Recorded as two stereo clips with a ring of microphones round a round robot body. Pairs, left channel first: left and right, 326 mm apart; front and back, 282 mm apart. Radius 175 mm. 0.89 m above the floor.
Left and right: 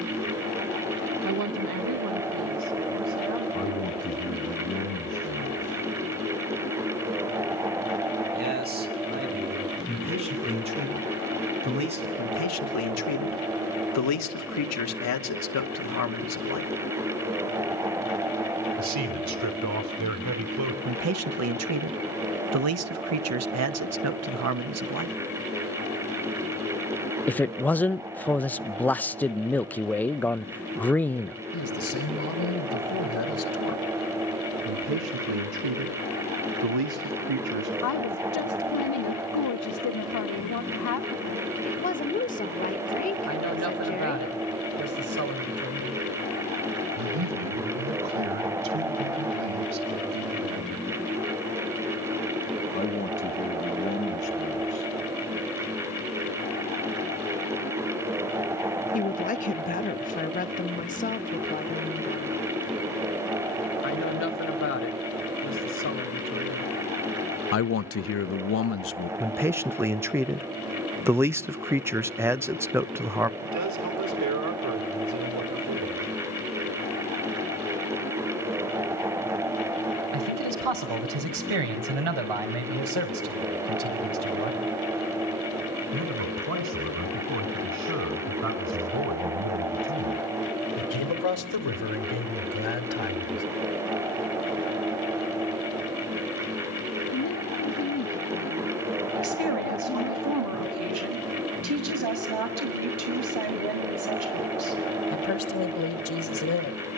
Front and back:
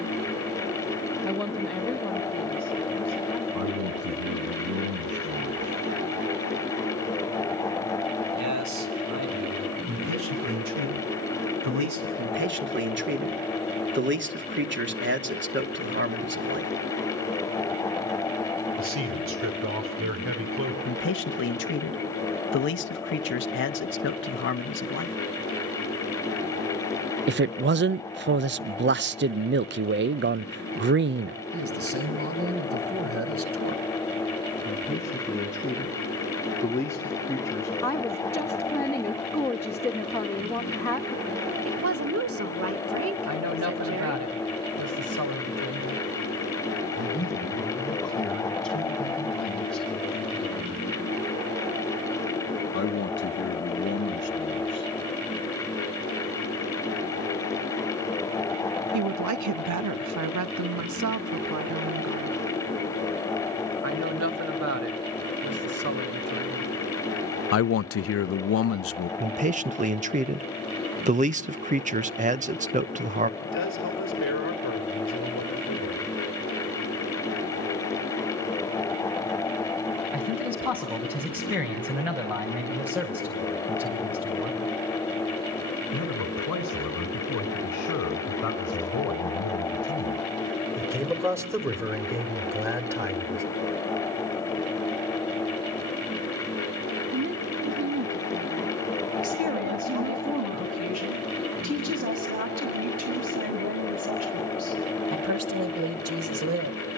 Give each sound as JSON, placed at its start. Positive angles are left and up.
{"t": 1.2, "sound": "a woman speaking", "azimuth_deg": -90, "distance_m": 1.1}
{"t": 3.5, "sound": "a man speaking", "azimuth_deg": 170, "distance_m": 9.0}
{"t": 8.3, "sound": "a man speaking", "azimuth_deg": -150, "distance_m": 3.0}
{"t": 9.9, "sound": "a man speaking", "azimuth_deg": -165, "distance_m": 8.5}
{"t": 12.2, "sound": "a man speaking", "azimuth_deg": 130, "distance_m": 2.5}
{"t": 18.8, "sound": "a man speaking", "azimuth_deg": -130, "distance_m": 3.5}
{"t": 20.9, "sound": "a man speaking", "azimuth_deg": -50, "distance_m": 1.1}
{"t": 27.3, "sound": "a man speaking", "azimuth_deg": 170, "distance_m": 0.5}
{"t": 31.5, "sound": "a man speaking", "azimuth_deg": 140, "distance_m": 4.5}
{"t": 34.6, "sound": "a man speaking", "azimuth_deg": -80, "distance_m": 1.9}
{"t": 37.8, "sound": "a woman speaking", "azimuth_deg": 80, "distance_m": 1.7}
{"t": 41.6, "sound": "a woman speaking", "azimuth_deg": 150, "distance_m": 1.1}
{"t": 43.3, "sound": "a woman speaking", "azimuth_deg": -135, "distance_m": 4.5}
{"t": 47.0, "sound": "a man speaking", "azimuth_deg": -90, "distance_m": 5.0}
{"t": 52.7, "sound": "a man speaking", "azimuth_deg": 30, "distance_m": 1.2}
{"t": 58.9, "sound": "a woman speaking", "azimuth_deg": 160, "distance_m": 1.0}
{"t": 63.8, "sound": "a woman speaking", "azimuth_deg": 145, "distance_m": 2.5}
{"t": 67.5, "sound": "a man speaking", "azimuth_deg": 40, "distance_m": 0.6}
{"t": 69.2, "sound": "a man speaking", "azimuth_deg": -165, "distance_m": 0.7}
{"t": 73.4, "sound": "a man speaking", "azimuth_deg": -55, "distance_m": 3.5}
{"t": 80.1, "sound": "a man speaking", "azimuth_deg": -95, "distance_m": 4.5}
{"t": 85.9, "sound": "a man speaking", "azimuth_deg": -45, "distance_m": 3.5}
{"t": 90.8, "sound": "a man speaking", "azimuth_deg": 100, "distance_m": 3.0}
{"t": 97.1, "sound": "a woman speaking", "azimuth_deg": 135, "distance_m": 2.0}
{"t": 99.2, "sound": "a woman speaking", "azimuth_deg": -115, "distance_m": 7.0}
{"t": 105.1, "sound": "a woman speaking", "azimuth_deg": 140, "distance_m": 3.5}